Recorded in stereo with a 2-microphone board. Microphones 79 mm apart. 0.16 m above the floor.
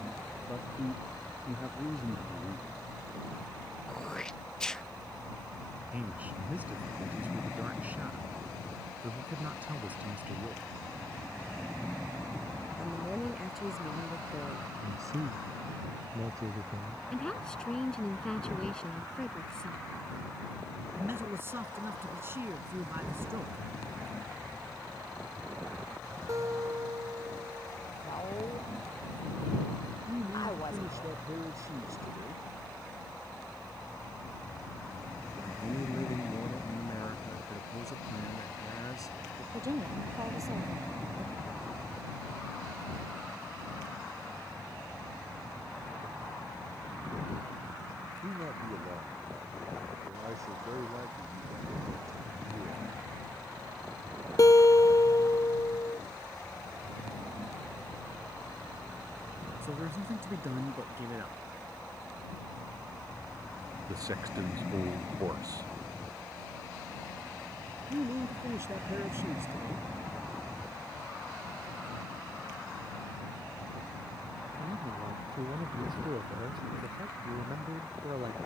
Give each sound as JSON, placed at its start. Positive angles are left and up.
{"t": 0.5, "sound": "a man speaking", "side_deg": 5}
{"t": 3.9, "sound": "throat clearing", "side_deg": 10}
{"t": 5.9, "sound": "a man speaking", "side_deg": -20}
{"t": 12.8, "sound": "a woman speaking", "side_deg": -5}
{"t": 14.8, "sound": "a man speaking", "side_deg": -45}
{"t": 17.1, "sound": "a woman speaking", "side_deg": 10}
{"t": 20.9, "sound": "a man speaking", "side_deg": -30}
{"t": 26.3, "sound": "a guitar", "side_deg": -45}
{"t": 28.0, "sound": "a woman speaking", "side_deg": 65}
{"t": 30.1, "sound": "a man speaking", "side_deg": -45}
{"t": 35.4, "sound": "a man speaking", "side_deg": 50}
{"t": 39.5, "sound": "a woman speaking", "side_deg": -45}
{"t": 48.2, "sound": "a man speaking", "side_deg": -45}
{"t": 54.4, "sound": "a guitar", "side_deg": 50}
{"t": 59.6, "sound": "a man speaking", "side_deg": -35}
{"t": 63.9, "sound": "a man speaking", "side_deg": -50}
{"t": 67.9, "sound": "a man speaking", "side_deg": -35}
{"t": 74.6, "sound": "a man speaking", "side_deg": -75}